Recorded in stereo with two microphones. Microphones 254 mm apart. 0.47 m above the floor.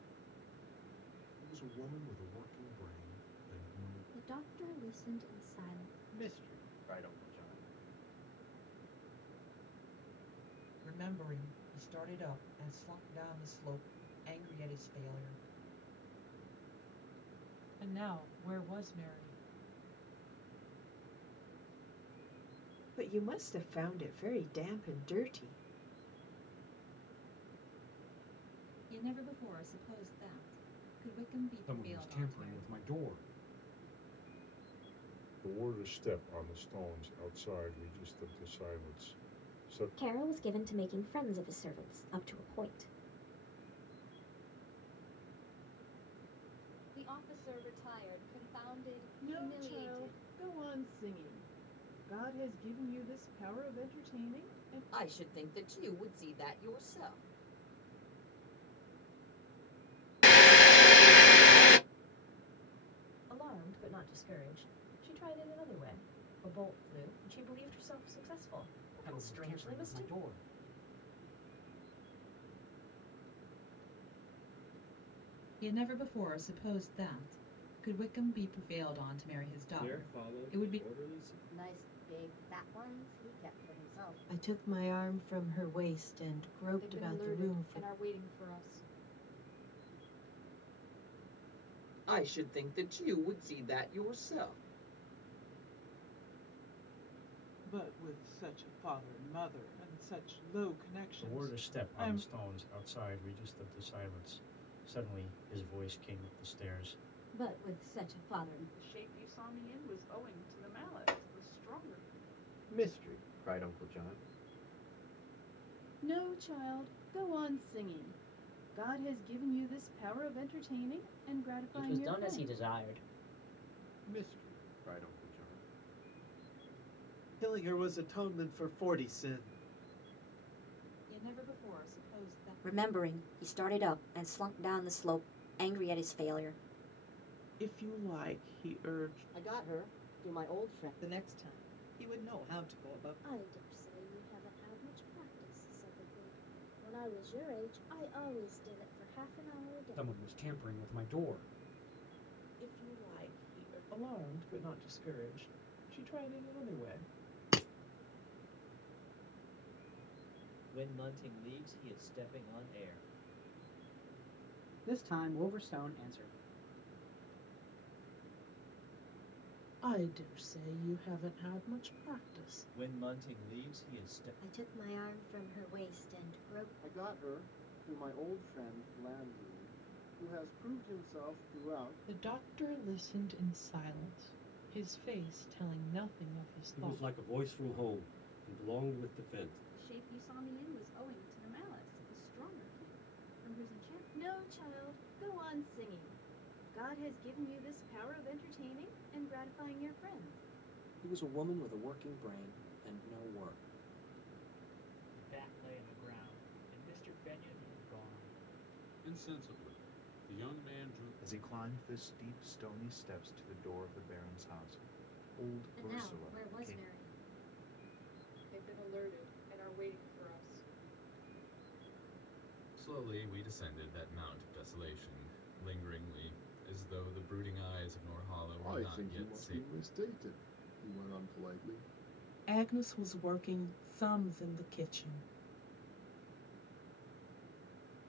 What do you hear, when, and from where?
1.4 s a man speaking: 15° right (ahead or behind), 2 m
4.1 s a woman speaking: 5° right (ahead or behind), 1.3 m
6.1 s a man speaking: 25° left (ahead or behind), 1.5 m
10.8 s a woman speaking: 25° right (ahead or behind), 1.7 m
17.8 s a woman speaking: 5° right (ahead or behind), 2 m
23.0 s a woman speaking: centre (ahead or behind), 1.1 m
28.9 s a woman speaking: 35° right (ahead or behind), 1.4 m
31.7 s a man speaking: 35° right (ahead or behind), 1.5 m
35.4 s a man speaking: 20° right (ahead or behind), 1.5 m
40.0 s a woman speaking: 15° left (ahead or behind), 0.8 m
46.9 s a woman speaking: 15° right (ahead or behind), 1.2 m
49.2 s a woman speaking: 25° right (ahead or behind), 1.0 m
54.9 s a woman speaking: 20° left (ahead or behind), 1.5 m
60.2 s a drill: 50° left (ahead or behind), 0.6 m
63.3 s a woman speaking: 10° right (ahead or behind), 2.5 m
69.0 s a man speaking: 5° right (ahead or behind), 2 m
75.6 s a woman speaking: 35° left (ahead or behind), 1.5 m
79.8 s a man speaking: 30° left (ahead or behind), 1.0 m
81.5 s a woman speaking: 5° right (ahead or behind), 1.1 m
84.3 s a woman speaking: 25° left (ahead or behind), 0.8 m
86.8 s a woman speaking: 15° left (ahead or behind), 1.1 m
92.1 s a woman speaking: 45° right (ahead or behind), 1.2 m
97.7 s a woman speaking: 5° right (ahead or behind), 1.1 m
101.2 s a man speaking: centre (ahead or behind), 2.0 m
107.3 s a woman speaking: centre (ahead or behind), 1.4 m
108.8 s a woman speaking: 5° left (ahead or behind), 1.1 m
111.1 s chopping: 30° left (ahead or behind), 1.7 m
112.7 s a man speaking: 5° left (ahead or behind), 1.3 m
116.0 s a woman speaking: 20° right (ahead or behind), 0.8 m
121.7 s a man speaking: 20° left (ahead or behind), 1.6 m
124.1 s a man speaking: 25° right (ahead or behind), 0.8 m
127.4 s a man speaking: 10° left (ahead or behind), 0.9 m
131.1 s a woman speaking: 15° right (ahead or behind), 1.6 m
132.6 s a woman speaking: 10° left (ahead or behind), 0.8 m
137.6 s a woman speaking: centre (ahead or behind), 0.7 m
139.3 s a man speaking: 20° left (ahead or behind), 0.9 m
141.0 s a woman speaking: 25° right (ahead or behind), 0.8 m
143.2 s a woman speaking: 10° right (ahead or behind), 1.0 m
150.0 s a man speaking: 30° left (ahead or behind), 2 m
152.6 s a woman speaking: 20° left (ahead or behind), 1.7 m
153.9 s a woman speaking: centre (ahead or behind), 1.6 m
157.5 s breaking glass: 10° right (ahead or behind), 0.6 m
160.7 s a man speaking: 30° right (ahead or behind), 1.0 m
164.9 s a man speaking: 20° right (ahead or behind), 0.7 m
169.8 s a woman speaking: centre (ahead or behind), 1.2 m
172.7 s a man speaking: 20° right (ahead or behind), 1.8 m
174.4 s a woman speaking: 25° left (ahead or behind), 1.1 m
176.8 s a man speaking: 10° right (ahead or behind), 0.7 m
182.1 s a woman speaking: 30° right (ahead or behind), 1.0 m
186.8 s a man speaking: 30° left (ahead or behind), 1.2 m
189.7 s a woman speaking: 10° right (ahead or behind), 1.4 m
194.1 s a woman speaking: 5° left (ahead or behind), 1.4 m
201.0 s a man speaking: 20° right (ahead or behind), 0.9 m
205.1 s a man speaking: 25° left (ahead or behind), 1.6 m
209.0 s a man speaking: 25° right (ahead or behind), 1.0 m
211.2 s a man speaking: 5° right (ahead or behind), 1.1 m
215.8 s a woman speaking: 15° right (ahead or behind), 2 m
218.5 s a woman speaking: 45° right (ahead or behind), 1.5 m
222.8 s a man speaking: 10° right (ahead or behind), 2 m
228.6 s a man speaking: 20° right (ahead or behind), 0.7 m
232.5 s a woman speaking: 35° left (ahead or behind), 0.9 m